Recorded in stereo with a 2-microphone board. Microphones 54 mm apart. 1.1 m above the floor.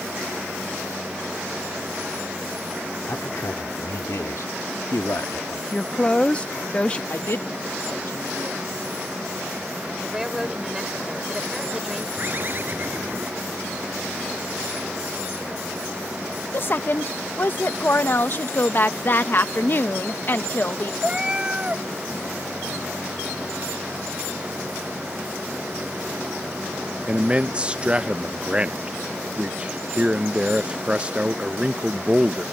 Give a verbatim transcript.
You're right. You're closed? Those I did. The railroad in New Mexico. It apparently drains. The second was that Coronel should go back that afternoon and kill the... An immense stratum of granite, which here and there thrust out a wrinkled boulder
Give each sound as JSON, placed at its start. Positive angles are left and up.
{"t": 3.1, "sound": "a man speaking", "side_deg": 70}
{"t": 5.7, "sound": "a woman speaking", "side_deg": 25}
{"t": 7.1, "sound": "a woman speaking", "side_deg": 50}
{"t": 10.0, "sound": "a woman speaking", "side_deg": -10}
{"t": 12.2, "sound": "a bird", "side_deg": -40}
{"t": 16.5, "sound": "a woman speaking", "side_deg": 45}
{"t": 21.0, "sound": "a cat meowing", "side_deg": -20}
{"t": 27.1, "sound": "a man speaking", "side_deg": -20}